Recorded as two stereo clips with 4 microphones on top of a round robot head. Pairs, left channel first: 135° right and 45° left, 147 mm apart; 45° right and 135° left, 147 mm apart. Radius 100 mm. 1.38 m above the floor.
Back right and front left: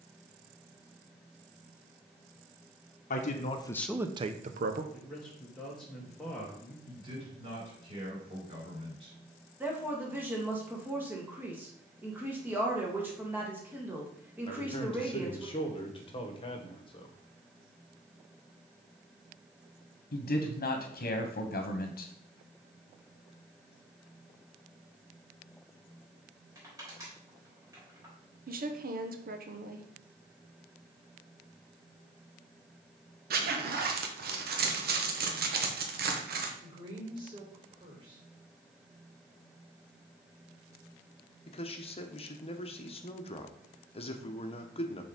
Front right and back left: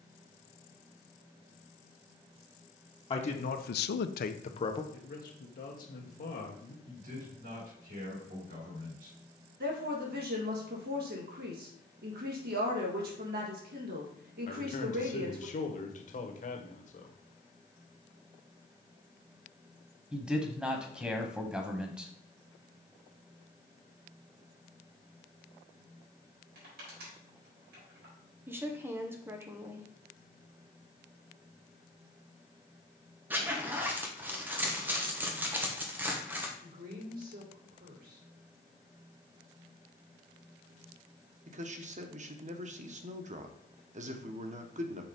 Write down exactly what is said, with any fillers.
I did not facilitate the prepar- rescue Dodson and Fogg. He did not care for government. Therefore the vision must perforce increase, increase the ardor which from that is kindled, increase the radiance. I returned to shoulder to tell the cabman so. He did not care for government. He shook hands grudgingly. Green silk purse. Because she said we should never see Snowdrop, as if we were not good enough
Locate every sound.
3.1 s a man speaking: 95° right, 0.9 m; by 4.8 s 15° left, 0.9 m
4.9 s a man speaking: 50° right, 1.1 m
6.8 s a man speaking: 100° left, 4.5 m
9.6 s a woman speaking: 120° left, 2.0 m
14.5 s a man speaking: 80° right, 1.3 m
20.1 s a man speaking: 145° right, 1.1 m
26.6 s crushing: 115° left, 3.5 m
28.5 s a woman speaking: 60° left, 1.1 m
33.3 s a zipper: 55° left, 1.1 m
36.6 s a woman speaking: 105° left, 4 m
41.5 s a man speaking: 175° left, 1.0 m